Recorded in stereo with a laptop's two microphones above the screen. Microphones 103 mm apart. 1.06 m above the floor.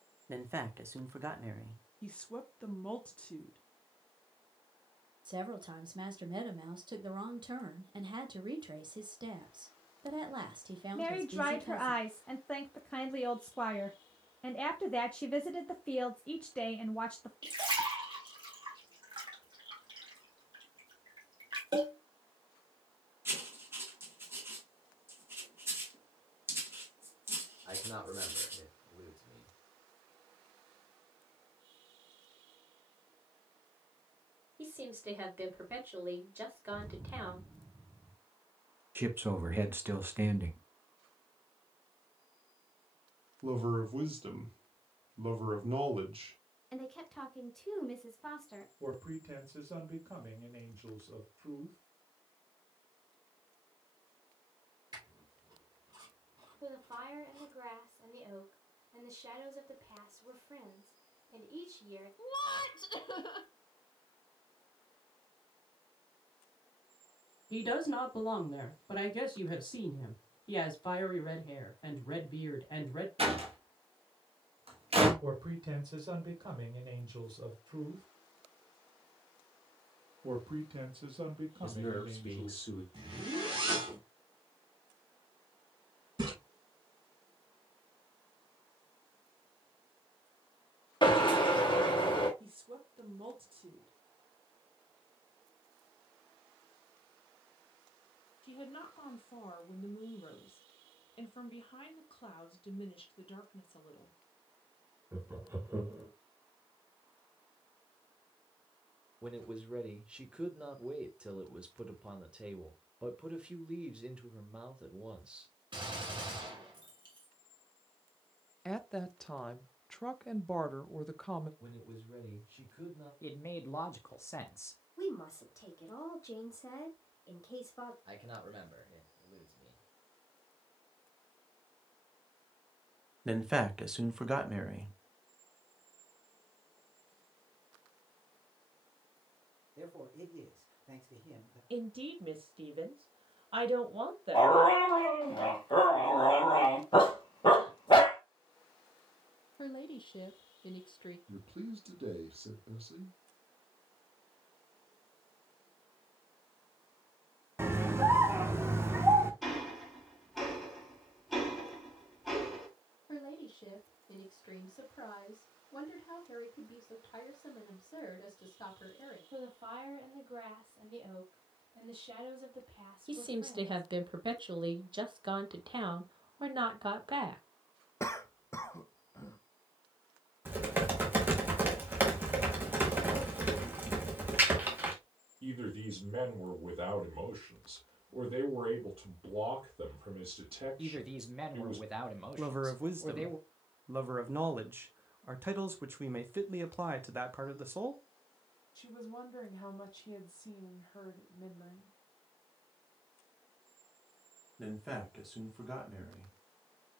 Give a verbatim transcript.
And in fact, I soon forgot Mary. He swept the multitude. Several times Master Meadowmouse took the wrong turn and had to retrace his steps. But at last he found Mary his busy dried cousin. her eyes and thanked the kindly old squire. And after that she visited the fields each day and watched the... I cannot remember. It eludes me. He seems to have been perpetually just gone to town. Chips overhead still standing. Lover of wisdom. Lover of knowledge. And they kept talking to Missus Foster. For pretenses unbecoming in angels of truth. For the fire and the grass and the oak and the shadows of the past were friends, and each year... What? He does not belong there, but I guess you have seen him. He has fiery red hair, and red beard, and red... For pretenses unbecoming in angels of truth. For pretenses unbecoming in angels... His nerves being soothed. Swept the multitude. He had not gone far when the moon rose, and from behind the clouds diminished the darkness a little. When it was ready, she could not wait till it was put upon the table, but put a few leaves into her mouth at once. At that time, truck and barter were the common... When it was ready, she could not... It made logical sense. We mustn't take it all, Jane said, in case Father... I cannot remember. It eludes me. And in fact, I soon forgot Mary. Therefore, it is, thanks to him... That... Indeed, Miss Stevens. I don't want them. Her ladyship, in extreme... You're pleased today, said Bessie. Her ladyship, in extreme surprise, wondered how Harry could be so tiresome and absurd as to stop her errand. For the fire and the grass and the oak and the shadows of the past... He seems friends. to have been perpetually just gone to town or not got back. Either these men were without emotions, or they were able to block them from his detection. Either these men were without emotions, lover of wisdom, or they were... lover of knowledge, are titles which we may fitly apply to that part of the soul. She was wondering how much he had seen and heard at midnight. And in fact, I soon forgot Mary.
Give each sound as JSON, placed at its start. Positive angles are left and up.
{"t": 0.3, "sound": "a man speaking", "side_deg": -25, "distance_m": 0.9}
{"t": 2.0, "sound": "a woman speaking", "side_deg": 10, "distance_m": 0.6}
{"t": 5.2, "sound": "a woman speaking", "side_deg": -45, "distance_m": 0.9}
{"t": 10.9, "sound": "a woman speaking", "side_deg": 10, "distance_m": 0.7}
{"t": 17.4, "sound": "a splash", "side_deg": -50, "distance_m": 2.5}
{"t": 23.2, "sound": "writing", "side_deg": -25, "distance_m": 1.0}
{"t": 27.6, "sound": "a man speaking", "side_deg": -40, "distance_m": 2.5}
{"t": 34.6, "sound": "a woman speaking", "side_deg": -20, "distance_m": 2.5}
{"t": 36.7, "sound": "an explosion", "side_deg": -30, "distance_m": 1.7}
{"t": 39.0, "sound": "a man speaking", "side_deg": -20, "distance_m": 0.6}
{"t": 43.4, "sound": "a man speaking", "side_deg": -65, "distance_m": 1.2}
{"t": 46.7, "sound": "a woman speaking", "side_deg": 5, "distance_m": 0.8}
{"t": 48.8, "sound": "a man speaking", "side_deg": -25, "distance_m": 1.4}
{"t": 54.9, "sound": "a squeak", "side_deg": -40, "distance_m": 2.5}
{"t": 56.6, "sound": "a woman speaking", "side_deg": -30, "distance_m": 2.5}
{"t": 62.2, "sound": "laughter", "side_deg": 50, "distance_m": 0.6}
{"t": 67.5, "sound": "a woman speaking", "side_deg": 50, "distance_m": 2.0}
{"t": 73.2, "sound": "a door slam", "side_deg": -70, "distance_m": 1.1}
{"t": 75.2, "sound": "a man speaking", "side_deg": -45, "distance_m": 2.5}
{"t": 80.2, "sound": "a man speaking", "side_deg": -60, "distance_m": 1.1}
{"t": 81.6, "sound": "a man speaking", "side_deg": 60, "distance_m": 1.5}
{"t": 82.9, "sound": "a zipper", "side_deg": -65, "distance_m": 2.5}
{"t": 86.2, "sound": "a splash", "side_deg": -50, "distance_m": 2.0}
{"t": 91.0, "sound": "a drill", "side_deg": 50, "distance_m": 1.6}
{"t": 92.4, "sound": "a woman speaking", "side_deg": -60, "distance_m": 1.3}
{"t": 98.4, "sound": "a woman speaking", "side_deg": 60, "distance_m": 1.2}
{"t": 105.1, "sound": "laughter", "side_deg": -25, "distance_m": 1.1}
{"t": 109.2, "sound": "a man speaking", "side_deg": -10, "distance_m": 1.2}
{"t": 115.7, "sound": "a gunshot", "side_deg": -55, "distance_m": 1.8}
{"t": 118.7, "sound": "a woman speaking", "side_deg": 5, "distance_m": 0.6}
{"t": 121.6, "sound": "a man speaking", "side_deg": -20, "distance_m": 1.7}
{"t": 123.2, "sound": "a man speaking", "side_deg": 25, "distance_m": 0.6}
{"t": 125.0, "sound": "a woman speaking", "side_deg": 30, "distance_m": 2.0}
{"t": 128.1, "sound": "a man speaking", "side_deg": -60, "distance_m": 1.6}
{"t": 133.2, "sound": "a man speaking", "side_deg": -5, "distance_m": 0.6}
{"t": 139.8, "sound": "a man speaking", "side_deg": -25, "distance_m": 2.5}
{"t": 141.7, "sound": "a woman speaking", "side_deg": -60, "distance_m": 1.2}
{"t": 144.3, "sound": "a dog barking", "side_deg": 50, "distance_m": 1.3}
{"t": 149.6, "sound": "a woman speaking", "side_deg": 50, "distance_m": 0.6}
{"t": 151.3, "sound": "a man speaking", "side_deg": -70, "distance_m": 1.2}
{"t": 157.6, "sound": "a scream", "side_deg": -25, "distance_m": 1.0}
{"t": 159.4, "sound": "ticking", "side_deg": 0, "distance_m": 2.5}
{"t": 163.1, "sound": "a woman speaking", "side_deg": 45, "distance_m": 1.8}
{"t": 169.3, "sound": "a woman speaking", "side_deg": -60, "distance_m": 2.0}
{"t": 173.1, "sound": "a woman speaking", "side_deg": -50, "distance_m": 0.6}
{"t": 178.0, "sound": "a cough", "side_deg": 25, "distance_m": 0.5}
{"t": 180.4, "sound": "typing on a keyboard", "side_deg": -20, "distance_m": 0.9}
{"t": 185.4, "sound": "a man speaking", "side_deg": -60, "distance_m": 1.9}
{"t": 190.8, "sound": "a man speaking", "side_deg": -5, "distance_m": 0.6}
{"t": 192.4, "sound": "a man speaking", "side_deg": -20, "distance_m": 0.6}
{"t": 198.8, "sound": "a woman speaking", "side_deg": 40, "distance_m": 1.8}
{"t": 204.6, "sound": "a man speaking", "side_deg": 0, "distance_m": 1.0}